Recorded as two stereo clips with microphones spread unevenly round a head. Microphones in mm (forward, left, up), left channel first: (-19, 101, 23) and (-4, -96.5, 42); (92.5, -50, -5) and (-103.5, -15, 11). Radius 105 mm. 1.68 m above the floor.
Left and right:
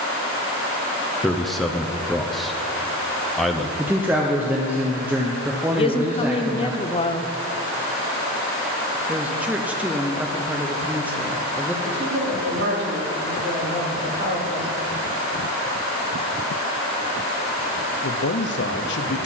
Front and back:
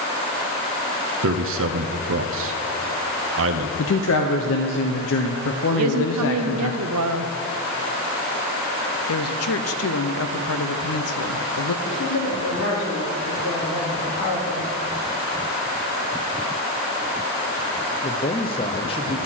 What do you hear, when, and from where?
1.2 s a man speaking: 175° right, 0.6 m
3.8 s a man speaking: 10° right, 0.5 m
5.7 s a woman speaking: 160° left, 0.5 m
9.1 s a woman speaking: 5° right, 0.6 m
11.8 s a woman speaking: 35° right, 2.5 m
18.0 s a man speaking: 55° left, 0.5 m